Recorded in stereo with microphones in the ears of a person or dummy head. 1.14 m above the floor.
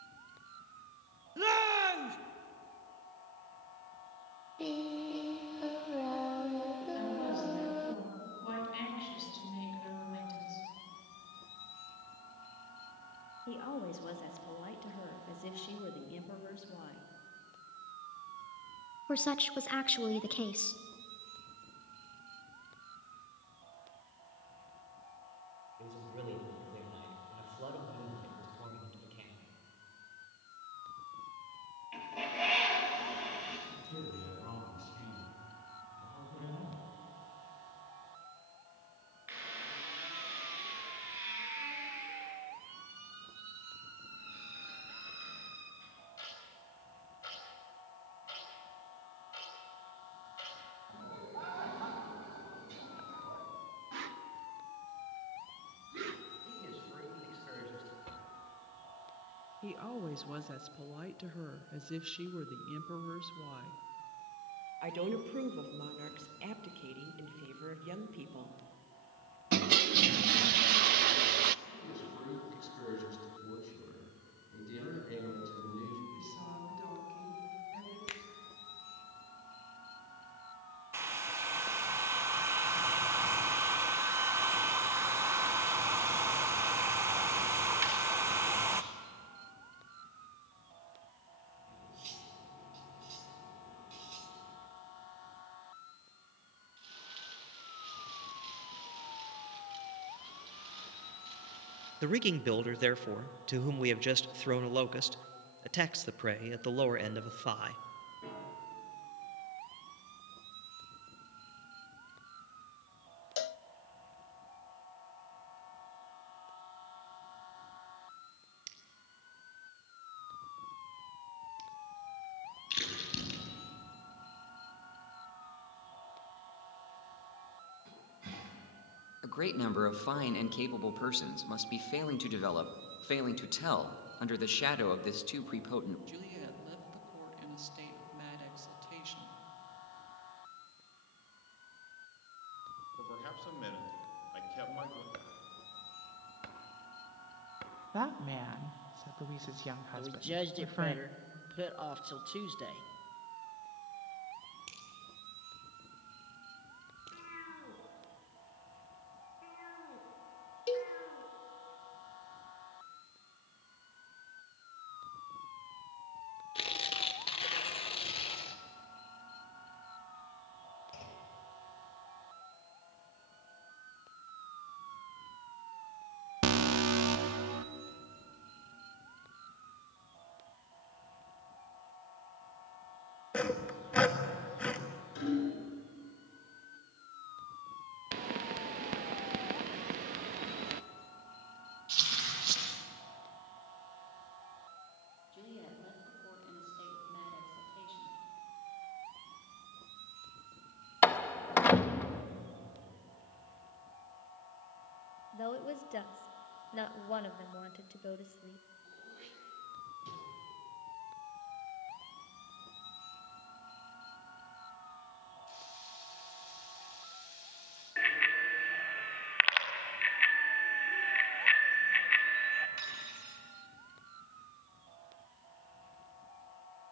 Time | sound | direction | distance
1.4 | a shout | 15° right (ahead or behind) | 1.1 m
4.6 | singing | 5° left (ahead or behind) | 0.9 m
7.0 | a woman speaking | 55° left (ahead or behind) | 9.5 m
13.5 | a woman speaking | 35° left (ahead or behind) | 2.0 m
19.1 | a woman speaking | 10° left (ahead or behind) | 0.8 m
25.8 | a man speaking | 40° right (ahead or behind) | 5 m
31.9 | a bird | 5° right (ahead or behind) | 6.5 m
33.7 | a man speaking | 70° left (ahead or behind) | 8.5 m
39.3 | a squeak | 5° right (ahead or behind) | 7.5 m
46.2 | ticking | 15° left (ahead or behind) | 7.5 m
50.9 | laughter | 70° right (ahead or behind) | 6.5 m
53.9 | a whoosh | 55° right (ahead or behind) | 1.3 m
56.5 | a man speaking | 5° right (ahead or behind) | 7.5 m
58.1 | a drawer | 30° right (ahead or behind) | 2 m
59.6 | a woman speaking | centre (ahead or behind) | 0.9 m
64.8 | a woman speaking | 45° right (ahead or behind) | 1.7 m
69.5 | a toilet flushing | 45° right (ahead or behind) | 0.5 m
71.7 | a man speaking | 85° left | 7.5 m
76.1 | a woman speaking | 85° right | 7 m
78.1 | a finger snap | 30° left (ahead or behind) | 0.7 m
80.9 | a hair dryer | 15° right (ahead or behind) | 0.9 m
87.8 | laughter | 10° right (ahead or behind) | 4 m
91.7 | cutlery clinking | 35° right (ahead or behind) | 6 m
96.8 | crumpling | 25° right (ahead or behind) | 9 m
102.0 | a man speaking | 40° right (ahead or behind) | 0.6 m
108.2 | a piano | 15° left (ahead or behind) | 9.5 m
113.4 | a cowbell | 70° left (ahead or behind) | 0.5 m
118.7 | a finger snap | 75° right (ahead or behind) | 2.0 m
122.7 | a crack | 45° left (ahead or behind) | 8.5 m
127.8 | a cupboard door | 50° right (ahead or behind) | 8.5 m
129.2 | a man speaking | 80° left | 1.0 m
136.1 | a woman speaking | 65° right (ahead or behind) | 2.5 m
143.0 | a man speaking | 75° left (ahead or behind) | 2.5 m
145.1 | chopping | 50° right (ahead or behind) | 1.4 m
147.9 | a woman speaking | 20° right (ahead or behind) | 0.8 m
150.0 | a man speaking | 5° right (ahead or behind) | 0.8 m
154.7 | a finger snap | 35° right (ahead or behind) | 3 m
157.0 | a cat meowing | 40° left (ahead or behind) | 3.5 m
160.7 | a cowbell | 30° left (ahead or behind) | 2.0 m
166.6 | tearing paper | 25° left (ahead or behind) | 1.0 m
170.9 | a clunk | 70° left (ahead or behind) | 3.5 m
176.4 | an alarm | 80° right | 0.7 m
183.3 | sawing | 10° left (ahead or behind) | 1.7 m
185.2 | hammering | 75° left (ahead or behind) | 5 m
188.1 | a pop | 45° right (ahead or behind) | 0.6 m
191.9 | tearing paper | 45° right (ahead or behind) | 8.5 m
195.3 | a woman speaking | 20° left (ahead or behind) | 3 m
201.0 | a door slam | 10° left (ahead or behind) | 0.6 m
205.3 | a woman speaking | 35° left (ahead or behind) | 0.7 m
208.8 | throat clearing | 35° right (ahead or behind) | 7 m
215.5 | frying | 35° left (ahead or behind) | 8.5 m
218.0 | a bicycle bell | 10° left (ahead or behind) | 2 m
222.8 | cutlery clinking | 55° right (ahead or behind) | 6 m